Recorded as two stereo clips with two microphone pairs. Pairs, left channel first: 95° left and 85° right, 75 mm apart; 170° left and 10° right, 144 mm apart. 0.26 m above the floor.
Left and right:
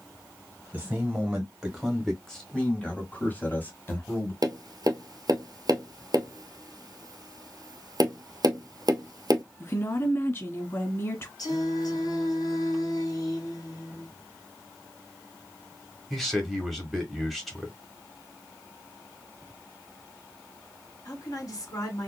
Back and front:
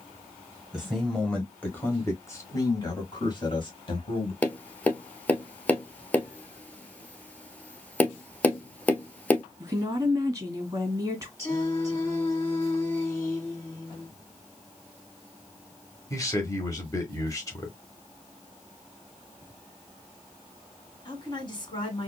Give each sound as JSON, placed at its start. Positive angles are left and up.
{"t": 0.7, "sound": "a man speaking", "azimuth_deg": -90, "distance_m": 1.5}
{"t": 4.4, "sound": "tapping", "azimuth_deg": -110, "distance_m": 0.7}
{"t": 9.6, "sound": "a woman speaking", "azimuth_deg": 50, "distance_m": 1.8}
{"t": 11.4, "sound": "singing", "azimuth_deg": 100, "distance_m": 2.0}
{"t": 16.1, "sound": "a man speaking", "azimuth_deg": -175, "distance_m": 1.3}
{"t": 21.1, "sound": "a woman speaking", "azimuth_deg": 120, "distance_m": 1.8}